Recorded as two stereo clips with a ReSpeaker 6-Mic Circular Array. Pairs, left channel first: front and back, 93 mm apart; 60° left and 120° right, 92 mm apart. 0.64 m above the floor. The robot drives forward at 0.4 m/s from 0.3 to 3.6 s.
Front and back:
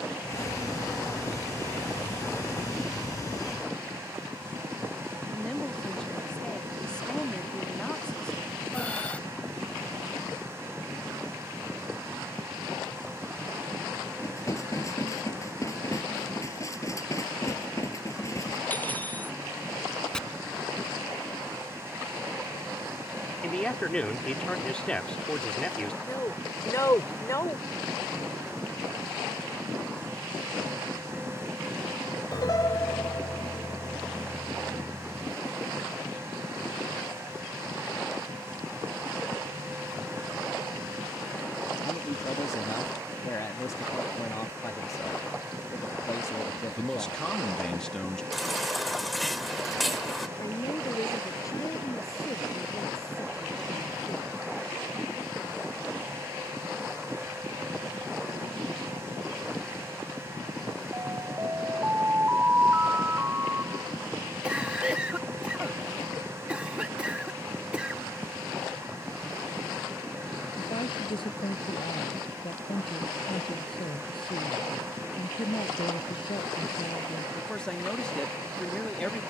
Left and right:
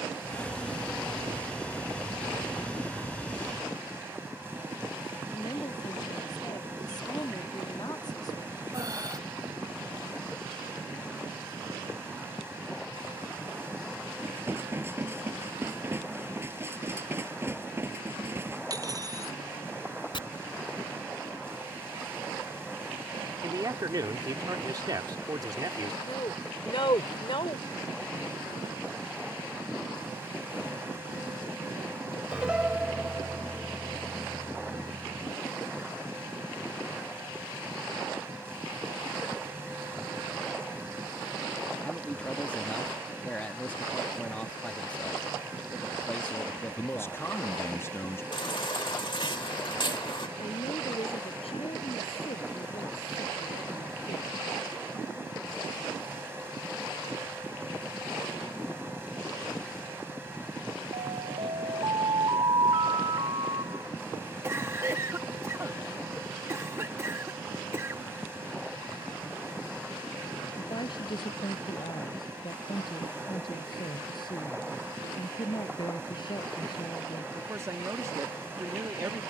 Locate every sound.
5.3 s a woman speaking: 80° left
8.7 s breathing: 75° right
14.2 s dishes clattering: 55° right
18.7 s cutlery clinking: 70° right
20.1 s chopping: 80° left
23.4 s a man speaking: 80° right
26.0 s a woman speaking: 50° left
32.3 s a piano: 40° right
41.8 s a man speaking: straight ahead
46.8 s a man speaking: 75° left
48.3 s a baby crying: 90° left
50.4 s a woman speaking: 55° left
60.9 s an alarm: 115° right
64.4 s a cough: 115° right
70.6 s a woman speaking: 25° left
77.3 s a man speaking: 75° right